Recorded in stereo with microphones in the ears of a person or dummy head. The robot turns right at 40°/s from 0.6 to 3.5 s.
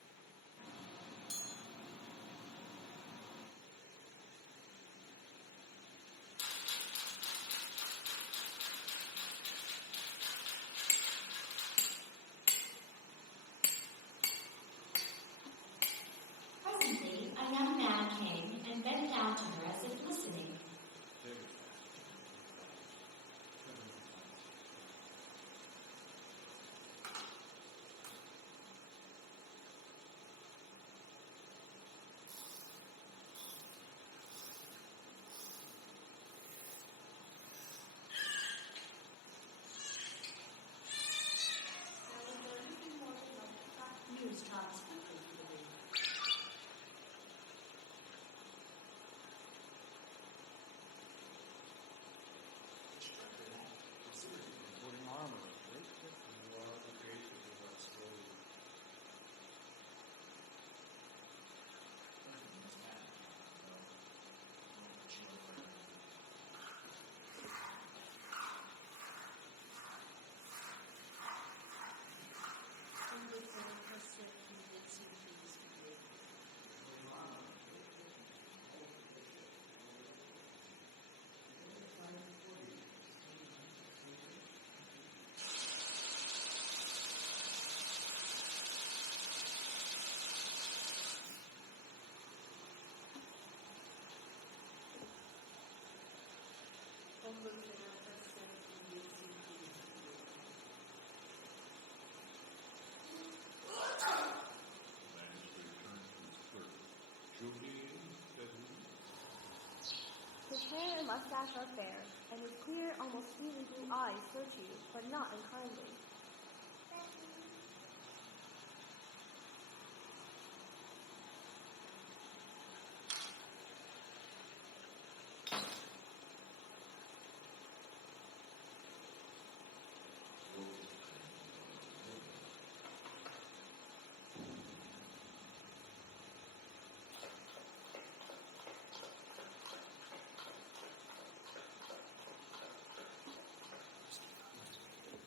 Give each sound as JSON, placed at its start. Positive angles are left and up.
{"t": 1.3, "sound": "a chime", "side_deg": 0, "distance_m": 0.7}
{"t": 6.4, "sound": "a rattle", "side_deg": 60, "distance_m": 2.5}
{"t": 10.9, "sound": "hammering", "side_deg": 15, "distance_m": 0.9}
{"t": 16.6, "sound": "a woman speaking", "side_deg": -40, "distance_m": 3.0}
{"t": 21.1, "sound": "a man speaking", "side_deg": -35, "distance_m": 0.7}
{"t": 27.0, "sound": "a cupboard door", "side_deg": -70, "distance_m": 1.1}
{"t": 32.3, "sound": "cutlery clinking", "side_deg": -40, "distance_m": 1.6}
{"t": 38.1, "sound": "a baby crying", "side_deg": 30, "distance_m": 2.0}
{"t": 42.1, "sound": "a woman speaking", "side_deg": 20, "distance_m": 1.7}
{"t": 44.1, "sound": "a woman speaking", "side_deg": 70, "distance_m": 1.3}
{"t": 45.9, "sound": "a ringtone", "side_deg": 30, "distance_m": 0.8}
{"t": 52.9, "sound": "a man speaking", "side_deg": -70, "distance_m": 1.8}
{"t": 54.6, "sound": "a man speaking", "side_deg": 15, "distance_m": 0.6}
{"t": 56.2, "sound": "a man speaking", "side_deg": -55, "distance_m": 1.1}
{"t": 62.2, "sound": "a man speaking", "side_deg": -70, "distance_m": 1.7}
{"t": 66.5, "sound": "a zipper", "side_deg": -65, "distance_m": 4.0}
{"t": 73.1, "sound": "a woman speaking", "side_deg": -65, "distance_m": 1.0}
{"t": 76.6, "sound": "a man speaking", "side_deg": -80, "distance_m": 3.0}
{"t": 81.4, "sound": "a man speaking", "side_deg": -65, "distance_m": 2.0}
{"t": 85.4, "sound": "a hiss", "side_deg": -35, "distance_m": 2.5}
{"t": 91.2, "sound": "a clunk", "side_deg": -80, "distance_m": 3.5}
{"t": 97.2, "sound": "a woman speaking", "side_deg": -10, "distance_m": 1.4}
{"t": 103.0, "sound": "a sneeze", "side_deg": -50, "distance_m": 3.0}
{"t": 105.0, "sound": "a man speaking", "side_deg": -40, "distance_m": 0.8}
{"t": 108.9, "sound": "a bird", "side_deg": -85, "distance_m": 3.5}
{"t": 110.5, "sound": "a woman speaking", "side_deg": 10, "distance_m": 0.5}
{"t": 116.9, "sound": "a child speaking", "side_deg": -35, "distance_m": 1.0}
{"t": 123.1, "sound": "a camera shutter", "side_deg": -50, "distance_m": 1.0}
{"t": 125.5, "sound": "a gunshot", "side_deg": 5, "distance_m": 0.7}
{"t": 130.4, "sound": "a man speaking", "side_deg": -75, "distance_m": 3.0}
{"t": 132.8, "sound": "knocking", "side_deg": 85, "distance_m": 2.5}
{"t": 134.3, "sound": "an explosion", "side_deg": -25, "distance_m": 0.7}
{"t": 137.1, "sound": "running footsteps", "side_deg": 35, "distance_m": 1.8}
{"t": 144.1, "sound": "whispering", "side_deg": -75, "distance_m": 1.2}